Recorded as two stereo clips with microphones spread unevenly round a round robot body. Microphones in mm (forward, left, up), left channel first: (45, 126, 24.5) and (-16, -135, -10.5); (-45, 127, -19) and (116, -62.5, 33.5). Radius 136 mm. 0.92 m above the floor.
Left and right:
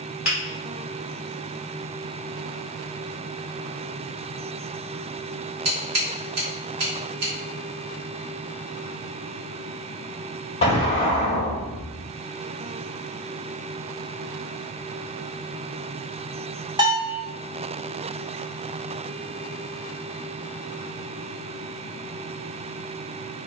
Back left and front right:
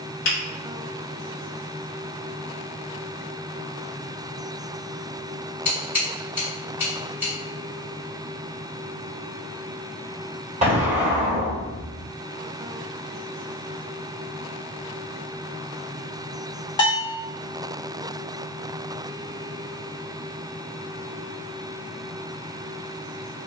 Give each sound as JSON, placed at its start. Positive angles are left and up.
{"t": 0.2, "sound": "a finger snap", "azimuth_deg": 175, "distance_m": 1.4}
{"t": 5.7, "sound": "scissors", "azimuth_deg": -135, "distance_m": 1.7}
{"t": 10.6, "sound": "an explosion", "azimuth_deg": 15, "distance_m": 1.0}
{"t": 16.8, "sound": "a bell", "azimuth_deg": -170, "distance_m": 0.7}